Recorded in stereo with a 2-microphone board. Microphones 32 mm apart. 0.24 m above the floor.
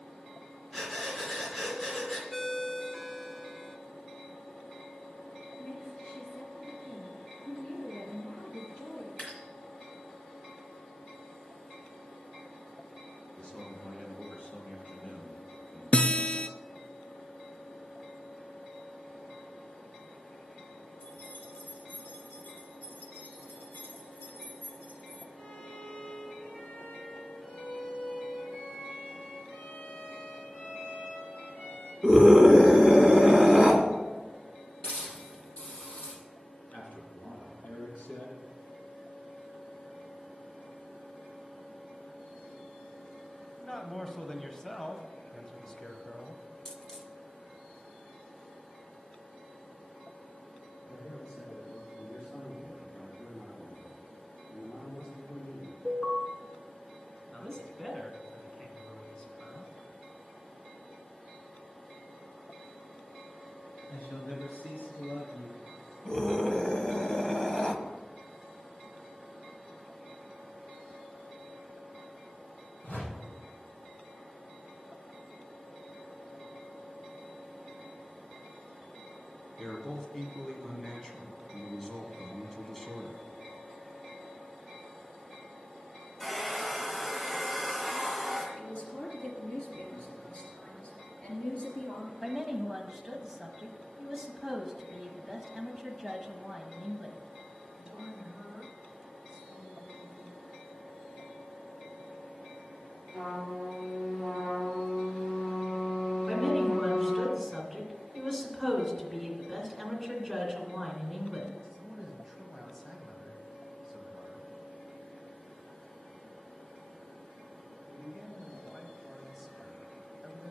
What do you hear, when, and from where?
0.7 s breathing: 10° left (ahead or behind), 2.5 m
2.3 s a ringtone: 5° left (ahead or behind), 0.6 m
5.6 s a woman speaking: 40° left (ahead or behind), 4.5 m
9.2 s dripping: 40° left (ahead or behind), 3 m
13.4 s a man speaking: 40° left (ahead or behind), 2.5 m
15.9 s a guitar: 45° left (ahead or behind), 0.5 m
21.0 s keys jangling: 75° left (ahead or behind), 3.5 m
25.4 s a violin: 50° left (ahead or behind), 4.5 m
32.0 s a scream: 25° right (ahead or behind), 2 m
34.8 s a hiss: 50° left (ahead or behind), 5 m
36.7 s a man speaking: 65° left (ahead or behind), 3 m
43.6 s a man speaking: 20° left (ahead or behind), 0.9 m
46.6 s a dropped coin: 15° left (ahead or behind), 0.9 m
50.8 s a man speaking: 45° left (ahead or behind), 5.5 m
55.9 s an alarm: 10° left (ahead or behind), 1.5 m
57.3 s a man speaking: 25° left (ahead or behind), 2 m
63.9 s a man speaking: 65° left (ahead or behind), 3 m
66.0 s a scream: 25° left (ahead or behind), 1.1 m
72.8 s a whoosh: 65° left (ahead or behind), 4.5 m
79.6 s a man speaking: 15° left (ahead or behind), 1.8 m
86.2 s a hair dryer: centre (ahead or behind), 3 m
88.6 s a woman speaking: 40° left (ahead or behind), 3.5 m
92.2 s a woman speaking: centre (ahead or behind), 1.1 m
97.8 s a woman speaking: 20° right (ahead or behind), 1.3 m
103.1 s a trumpet: 30° left (ahead or behind), 5 m
106.3 s a woman speaking: centre (ahead or behind), 2.5 m
111.6 s a man speaking: 10° left (ahead or behind), 1.7 m
117.9 s a man speaking: centre (ahead or behind), 1.6 m